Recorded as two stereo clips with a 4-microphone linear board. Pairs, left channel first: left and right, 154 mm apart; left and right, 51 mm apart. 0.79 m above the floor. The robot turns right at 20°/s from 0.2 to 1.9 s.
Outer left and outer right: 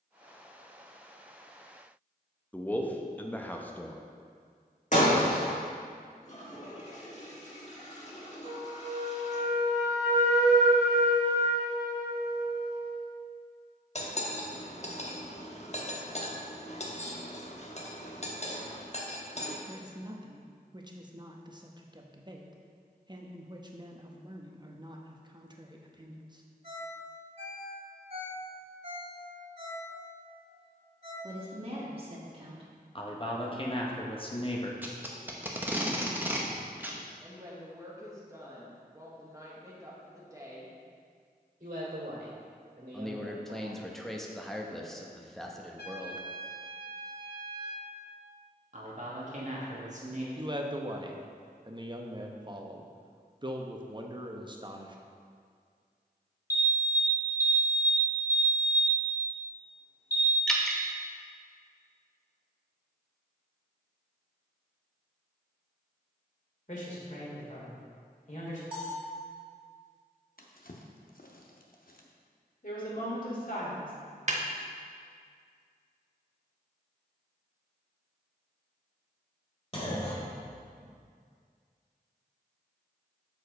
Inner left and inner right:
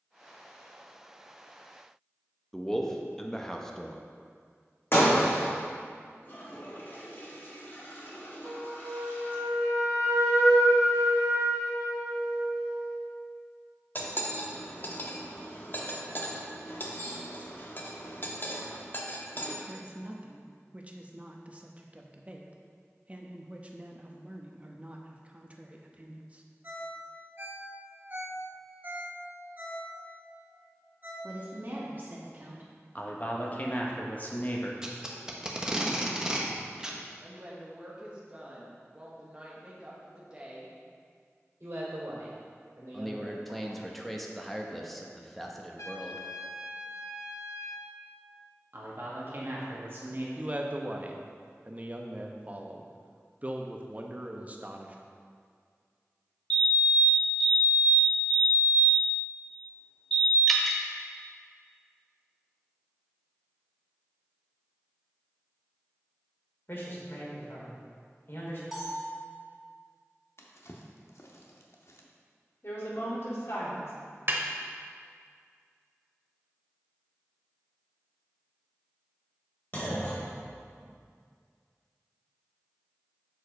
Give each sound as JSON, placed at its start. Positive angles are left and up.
{"t": 2.5, "sound": "a man speaking", "side_deg": 10, "distance_m": 0.6}
{"t": 4.9, "sound": "breaking glass", "side_deg": 50, "distance_m": 2.0}
{"t": 6.2, "sound": "a toilet flushing", "side_deg": 45, "distance_m": 1.2}
{"t": 8.4, "sound": "a flute", "side_deg": -75, "distance_m": 1.9}
{"t": 13.9, "sound": "cutlery clinking", "side_deg": 45, "distance_m": 0.8}
{"t": 19.7, "sound": "a man speaking", "side_deg": -25, "distance_m": 0.7}
{"t": 26.6, "sound": "a ringtone", "side_deg": -40, "distance_m": 1.4}
{"t": 31.2, "sound": "a woman speaking", "side_deg": -35, "distance_m": 1.3}
{"t": 33.0, "sound": "a man speaking", "side_deg": 35, "distance_m": 0.9}
{"t": 34.8, "sound": "tape being pulled", "side_deg": -10, "distance_m": 0.8}
{"t": 37.2, "sound": "a woman speaking", "side_deg": -20, "distance_m": 1.0}
{"t": 41.6, "sound": "a man speaking", "side_deg": -50, "distance_m": 2.0}
{"t": 42.9, "sound": "a man speaking", "side_deg": 0, "distance_m": 0.7}
{"t": 45.8, "sound": "a trumpet", "side_deg": 85, "distance_m": 0.8}
{"t": 48.7, "sound": "a man speaking", "side_deg": -50, "distance_m": 1.4}
{"t": 50.4, "sound": "a man speaking", "side_deg": -30, "distance_m": 0.6}
{"t": 56.5, "sound": "a fire alarm", "side_deg": 20, "distance_m": 1.3}
{"t": 60.5, "sound": "dripping", "side_deg": 5, "distance_m": 0.8}
{"t": 66.7, "sound": "a man speaking", "side_deg": 50, "distance_m": 2.0}
{"t": 68.7, "sound": "a bell", "side_deg": -10, "distance_m": 2.5}
{"t": 70.4, "sound": "a drawer", "side_deg": 60, "distance_m": 0.7}
{"t": 72.6, "sound": "a woman speaking", "side_deg": 55, "distance_m": 2.0}
{"t": 74.3, "sound": "a snare drum", "side_deg": -45, "distance_m": 0.7}
{"t": 79.7, "sound": "a clunk", "side_deg": 35, "distance_m": 1.7}